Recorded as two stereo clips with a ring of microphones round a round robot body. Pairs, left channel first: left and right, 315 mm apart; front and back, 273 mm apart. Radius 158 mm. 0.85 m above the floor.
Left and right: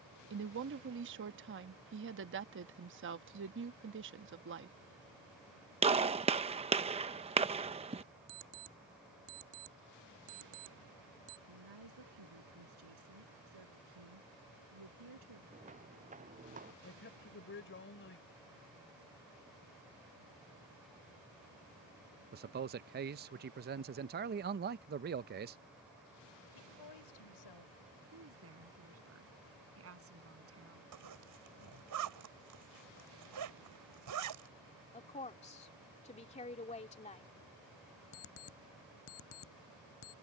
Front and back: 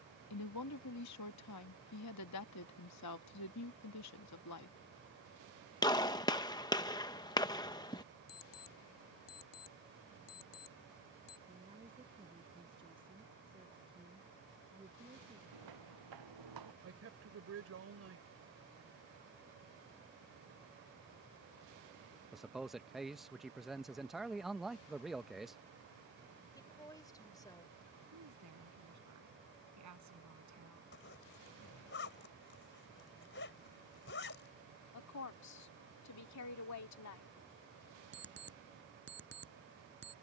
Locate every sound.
0.3 s a woman speaking: 35° right
5.8 s a gunshot: 55° right
8.3 s an alarm clock: 35° right
11.5 s a woman speaking: 105° right
15.5 s footsteps: 160° right; by 16.7 s 155° right
16.8 s a man speaking: 145° left
22.3 s a man speaking: 90° right
26.6 s a woman speaking: 75° left
28.1 s a woman speaking: 140° right
30.9 s a zipper: 60° right
34.9 s a woman speaking: 20° left
38.1 s an alarm clock: 130° left